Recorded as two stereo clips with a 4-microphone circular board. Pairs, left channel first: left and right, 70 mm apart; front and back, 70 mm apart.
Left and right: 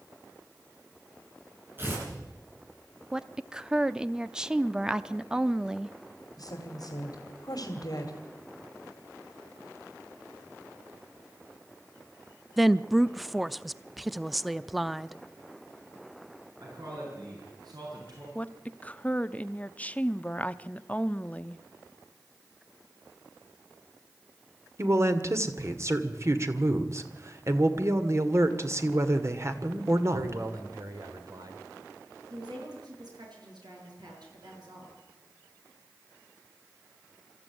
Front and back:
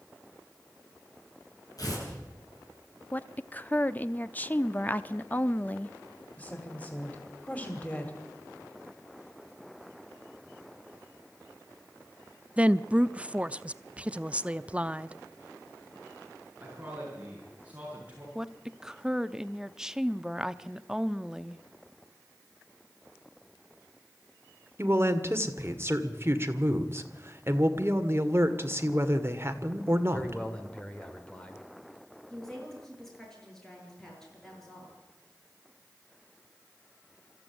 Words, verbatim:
What occurred in your chamber, I can only... Persephone said, Russian dead. Then brute force was pitilessly applied. I call it the salt and torch. What occurred in your chamber, I can only... He will anticipate certain future moves, and will be on the alert to see whether they happen or not. Very well, Imperi, I replied. He was able to keep his cartridges during his pouch, but that was all.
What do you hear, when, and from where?
1.8 s tearing paper: 30° right, 8.5 m
3.1 s a woman speaking: 25° right, 0.6 m
6.4 s a woman speaking: 70° left, 2.5 m
12.6 s a woman speaking: straight behind, 0.5 m
16.6 s a man speaking: 110° right, 7 m
18.4 s a woman speaking: 115° left, 0.7 m
24.8 s a man speaking: 130° right, 1.8 m
30.1 s a man speaking: 75° right, 2.5 m
32.3 s a woman speaking: 85° right, 8.5 m